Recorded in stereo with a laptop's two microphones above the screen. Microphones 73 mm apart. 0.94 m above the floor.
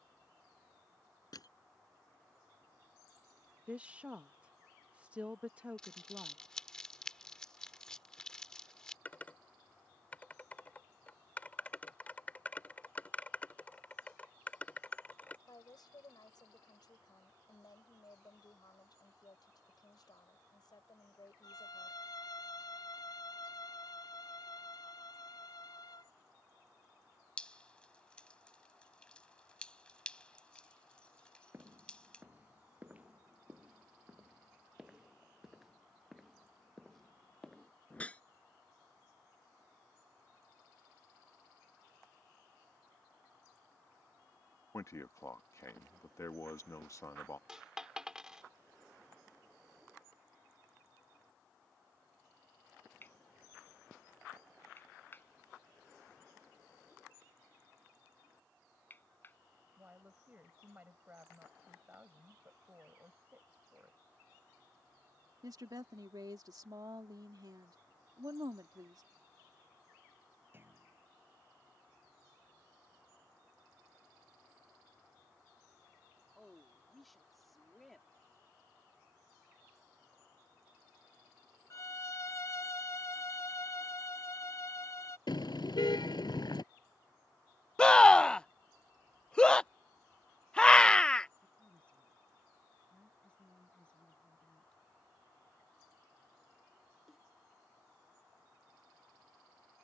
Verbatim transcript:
This shot still betokened life. By this were the knights of the country come, and then he made them do homage and fealty to the king's daughter, and set them in great ease of heart. Twenty o'clock came, but there was no sign of all. Why, look here, he might have grabbed not three thousand, but four or six for it. Mister Bethany raised a small, lean hand. One moment, please. Oh, we should swim. Ah! Ha! Ha! I promise you, not as long as you hold out.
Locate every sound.
1.3 s crushing: 60° left (ahead or behind)
3.7 s a woman speaking: 20° right (ahead or behind)
5.8 s crumpling: 10° left (ahead or behind)
9.1 s typing on a keyboard: 20° left (ahead or behind)
15.5 s a woman speaking: 70° left (ahead or behind)
21.4 s a violin: 65° left (ahead or behind)
27.4 s dripping: 15° left (ahead or behind)
31.5 s footsteps: 30° right (ahead or behind); by 37.7 s 5° left (ahead or behind)
37.9 s a whoosh: 20° left (ahead or behind)
44.7 s a man speaking: 45° left (ahead or behind)
47.5 s a dropped coin: 10° right (ahead or behind)
53.0 s cutlery clinking: 30° left (ahead or behind)
59.8 s a woman speaking: 25° right (ahead or behind)
65.4 s a woman speaking: 60° right (ahead or behind)
70.5 s a clunk: 30° right (ahead or behind)
76.3 s a woman speaking: centre (ahead or behind)
81.7 s a violin: 40° left (ahead or behind)
85.3 s a car horn: 75° left (ahead or behind)
87.8 s a scream: 10° left (ahead or behind)
91.4 s a woman speaking: 15° left (ahead or behind)
97.1 s a snare drum: 5° right (ahead or behind)